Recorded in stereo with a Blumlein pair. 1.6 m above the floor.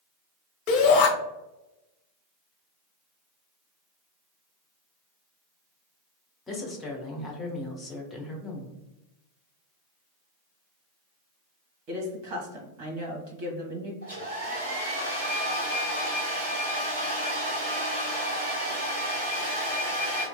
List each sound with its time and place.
0.7 s a shout: 40° left, 0.8 m
6.5 s a woman speaking: 20° left, 1.0 m
11.9 s a woman speaking: 40° right, 1.5 m
14.0 s a hair dryer: 65° right, 1.9 m